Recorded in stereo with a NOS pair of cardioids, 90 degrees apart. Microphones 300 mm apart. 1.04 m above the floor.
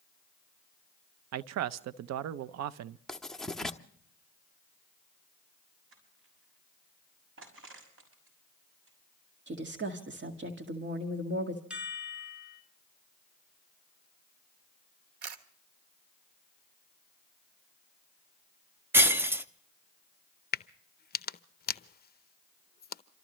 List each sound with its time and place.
1.3 s a man speaking: 70° right, 0.6 m
3.1 s writing: straight ahead, 1.0 m
5.9 s crushing: 45° right, 6 m
9.5 s a woman speaking: 40° right, 1.9 m
11.7 s a chime: 5° right, 3.5 m
15.2 s a camera shutter: 55° right, 1.5 m
18.9 s breaking glass: 10° right, 0.8 m
20.5 s a crack: 35° left, 0.7 m